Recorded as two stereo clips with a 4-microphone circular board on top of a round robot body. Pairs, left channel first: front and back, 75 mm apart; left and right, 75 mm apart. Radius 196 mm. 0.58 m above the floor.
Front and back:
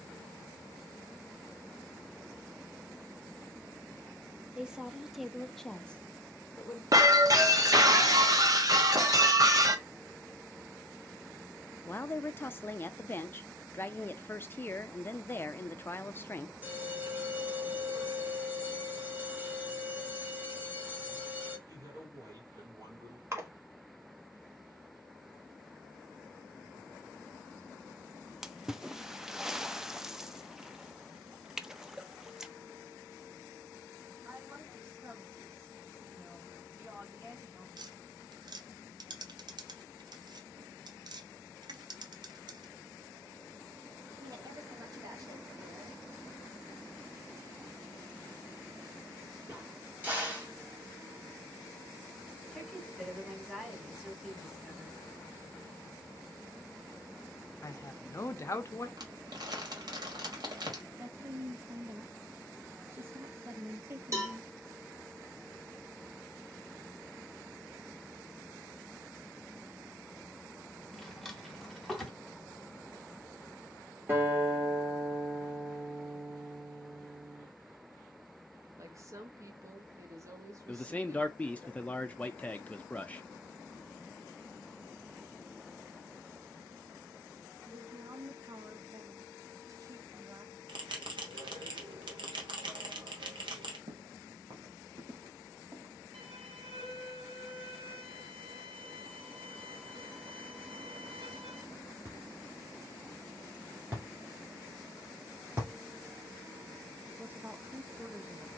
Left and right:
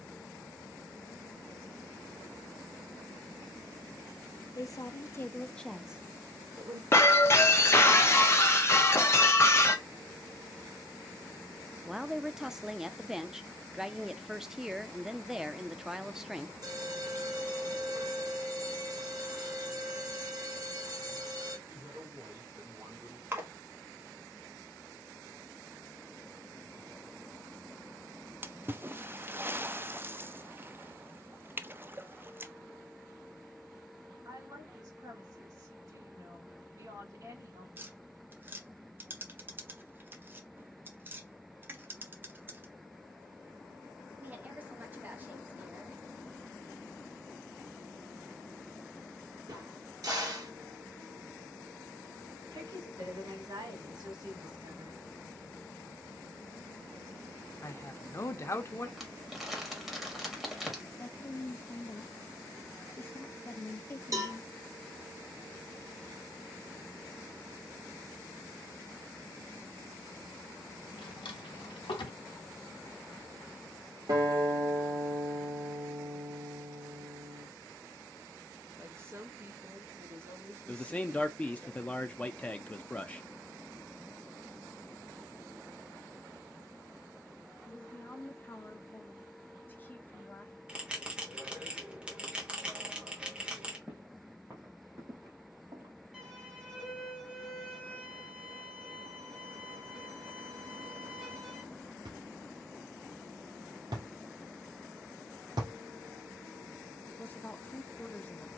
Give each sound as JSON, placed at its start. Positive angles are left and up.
{"t": 4.5, "sound": "a woman speaking", "azimuth_deg": 105, "distance_m": 1.0}
{"t": 6.9, "sound": "breaking glass", "azimuth_deg": 145, "distance_m": 0.8}
{"t": 11.8, "sound": "a woman speaking", "azimuth_deg": -15, "distance_m": 0.6}
{"t": 16.6, "sound": "an alarm", "azimuth_deg": -115, "distance_m": 2.5}
{"t": 21.7, "sound": "a man speaking", "azimuth_deg": -150, "distance_m": 2.0}
{"t": 23.3, "sound": "a splash", "azimuth_deg": -140, "distance_m": 1.6}
{"t": 28.4, "sound": "a splash", "azimuth_deg": -100, "distance_m": 0.6}
{"t": 34.2, "sound": "a woman speaking", "azimuth_deg": -125, "distance_m": 3.0}
{"t": 37.8, "sound": "tapping", "azimuth_deg": -155, "distance_m": 0.6}
{"t": 44.2, "sound": "a woman speaking", "azimuth_deg": -155, "distance_m": 1.7}
{"t": 49.5, "sound": "a crack", "azimuth_deg": -115, "distance_m": 2.5}
{"t": 52.5, "sound": "a woman speaking", "azimuth_deg": -100, "distance_m": 2.5}
{"t": 57.6, "sound": "a man speaking", "azimuth_deg": 45, "distance_m": 0.9}
{"t": 59.0, "sound": "crumpling", "azimuth_deg": -175, "distance_m": 1.8}
{"t": 61.0, "sound": "a woman speaking", "azimuth_deg": 135, "distance_m": 0.7}
{"t": 64.1, "sound": "a cowbell", "azimuth_deg": -130, "distance_m": 3.0}
{"t": 70.9, "sound": "a drawer", "azimuth_deg": 90, "distance_m": 0.9}
{"t": 74.1, "sound": "a guitar", "azimuth_deg": -115, "distance_m": 2.0}
{"t": 78.8, "sound": "a woman speaking", "azimuth_deg": -140, "distance_m": 0.9}
{"t": 80.7, "sound": "a man speaking", "azimuth_deg": 45, "distance_m": 0.7}
{"t": 87.7, "sound": "a woman speaking", "azimuth_deg": 150, "distance_m": 0.8}
{"t": 90.7, "sound": "a bell", "azimuth_deg": -165, "distance_m": 0.9}
{"t": 93.9, "sound": "footsteps", "azimuth_deg": -175, "distance_m": 1.3}
{"t": 96.1, "sound": "a violin", "azimuth_deg": 180, "distance_m": 0.9}
{"t": 102.0, "sound": "a thud", "azimuth_deg": -115, "distance_m": 1.3}
{"t": 107.1, "sound": "a woman speaking", "azimuth_deg": 140, "distance_m": 0.6}